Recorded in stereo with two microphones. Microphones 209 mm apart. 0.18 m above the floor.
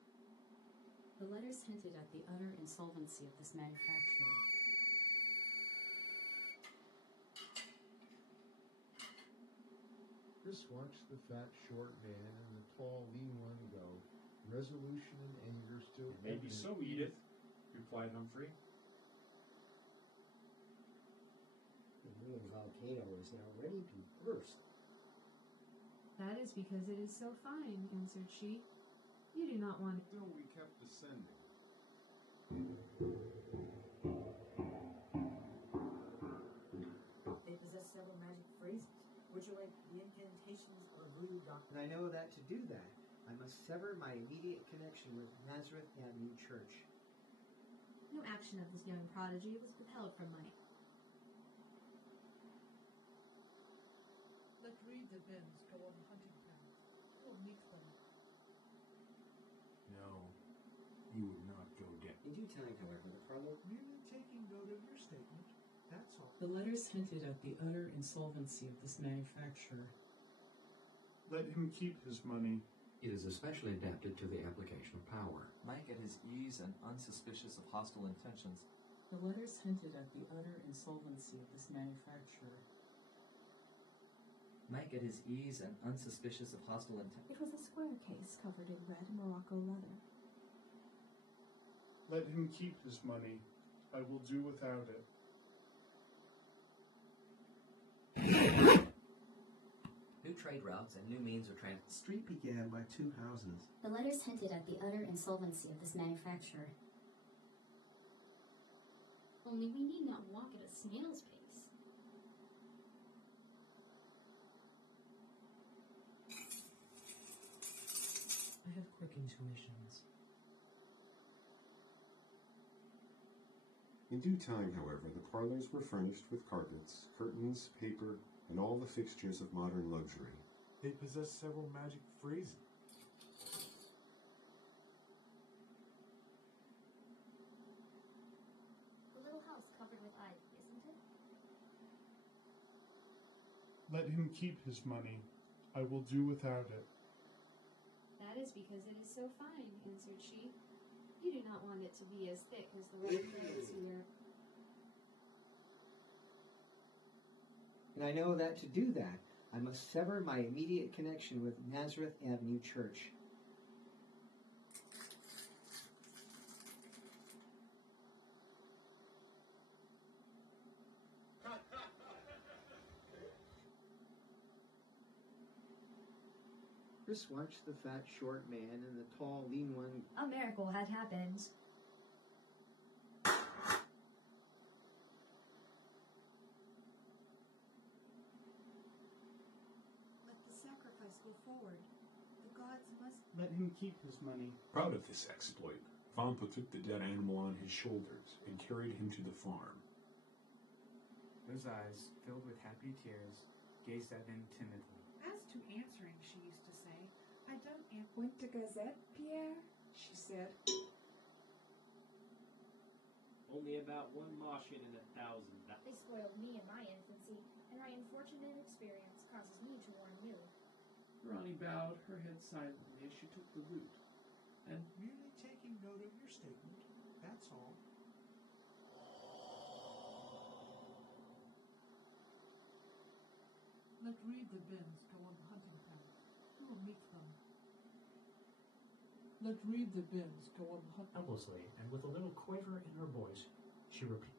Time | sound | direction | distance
1.2 | a woman speaking | 15° left (ahead or behind) | 2.5 m
3.8 | a flute | 10° left (ahead or behind) | 2.5 m
6.6 | dishes clattering | 30° left (ahead or behind) | 2 m
10.4 | a man speaking | 45° left (ahead or behind) | 3 m
16.1 | a man speaking | 20° left (ahead or behind) | 2.5 m
22.0 | a man speaking | 20° left (ahead or behind) | 3 m
26.2 | a woman speaking | 5° left (ahead or behind) | 2.5 m
30.1 | a man speaking | 20° right (ahead or behind) | 1.5 m
32.5 | footsteps | 55° right (ahead or behind) | 0.8 m
37.5 | a man speaking | 15° right (ahead or behind) | 2 m
41.7 | a man speaking | 10° left (ahead or behind) | 2 m
48.1 | a woman speaking | 5° left (ahead or behind) | 2 m
54.6 | a woman speaking | 15° left (ahead or behind) | 2 m
59.9 | a man speaking | 10° left (ahead or behind) | 1.3 m
62.2 | a man speaking | 40° left (ahead or behind) | 2.5 m
63.6 | a man speaking | 5° left (ahead or behind) | 2 m
66.4 | a woman speaking | 45° left (ahead or behind) | 2.5 m
71.3 | a man speaking | 10° left (ahead or behind) | 1.5 m
73.0 | a man speaking | 15° left (ahead or behind) | 1.9 m
75.6 | a man speaking | 20° left (ahead or behind) | 1.1 m
79.1 | a woman speaking | 20° left (ahead or behind) | 1.2 m
84.7 | a man speaking | 45° left (ahead or behind) | 1.4 m
87.3 | a woman speaking | 20° left (ahead or behind) | 1.1 m
92.1 | a man speaking | 25° left (ahead or behind) | 2.5 m
98.2 | a zipper | 50° left (ahead or behind) | 0.6 m
100.2 | a man speaking | 15° left (ahead or behind) | 2.5 m
101.9 | a man speaking | 5° left (ahead or behind) | 2.5 m
103.8 | a woman speaking | 20° left (ahead or behind) | 1.7 m
109.5 | a woman speaking | 25° left (ahead or behind) | 2 m
116.3 | cutlery clinking | 10° left (ahead or behind) | 1.1 m
118.6 | a woman speaking | 40° left (ahead or behind) | 3.5 m
124.1 | a man speaking | 15° left (ahead or behind) | 1.0 m
130.8 | a man speaking | 5° right (ahead or behind) | 1.2 m
132.9 | cutlery clinking | 55° left (ahead or behind) | 2 m
139.1 | a woman speaking | 10° left (ahead or behind) | 1.6 m
143.9 | a man speaking | 25° right (ahead or behind) | 1.3 m
148.2 | a woman speaking | 30° right (ahead or behind) | 1.2 m
153.0 | a blender | 50° left (ahead or behind) | 1.1 m
158.0 | a man speaking | 30° left (ahead or behind) | 1.1 m
164.7 | crushing | 15° left (ahead or behind) | 2 m
171.4 | laughter | 10° left (ahead or behind) | 2 m
177.1 | a man speaking | 5° left (ahead or behind) | 1.6 m
180.2 | a woman speaking | 30° right (ahead or behind) | 1.3 m
183.2 | a clap | 15° left (ahead or behind) | 1.4 m
190.2 | a woman speaking | centre (ahead or behind) | 2.5 m
193.3 | a man speaking | 10° left (ahead or behind) | 2.5 m
194.7 | a man speaking | 15° left (ahead or behind) | 1.1 m
201.5 | a man speaking | 5° left (ahead or behind) | 1.6 m
205.2 | a woman speaking | 50° left (ahead or behind) | 2 m
208.2 | a woman speaking | 30° left (ahead or behind) | 2.5 m
210.7 | a cowbell | 35° left (ahead or behind) | 0.5 m
213.5 | a man speaking | 10° left (ahead or behind) | 2.5 m
215.8 | a woman speaking | 40° left (ahead or behind) | 2.5 m
221.2 | a woman speaking | 10° left (ahead or behind) | 3 m
224.9 | a man speaking | centre (ahead or behind) | 1.7 m
228.8 | breathing | 25° left (ahead or behind) | 2 m
234.0 | a woman speaking | 10° right (ahead or behind) | 1.6 m
239.4 | a woman speaking | 25° left (ahead or behind) | 1.2 m
241.1 | a man speaking | 20° left (ahead or behind) | 2.5 m